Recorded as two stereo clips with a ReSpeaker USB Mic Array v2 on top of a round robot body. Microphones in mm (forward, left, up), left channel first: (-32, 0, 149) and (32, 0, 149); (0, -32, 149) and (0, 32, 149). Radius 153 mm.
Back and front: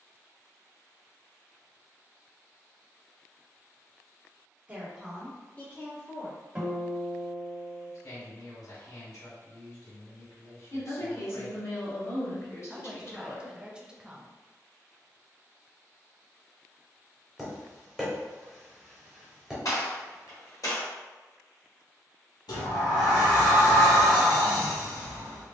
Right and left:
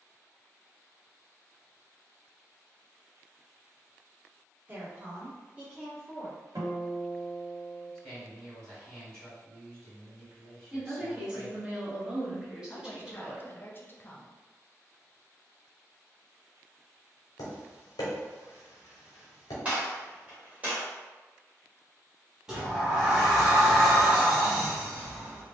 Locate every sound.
4.7 s a woman speaking: 50° left, 1.3 m; by 6.4 s 175° left, 1.7 m
6.5 s a guitar: 75° left, 1.5 m
8.0 s a man speaking: 170° right, 1.8 m
10.7 s a woman speaking: 160° left, 1.6 m
12.7 s a woman speaking: 70° right, 0.8 m
17.4 s tapping: 90° right, 0.5 m
19.6 s a gunshot: 155° left, 1.4 m
22.5 s a sliding door: 170° left, 0.5 m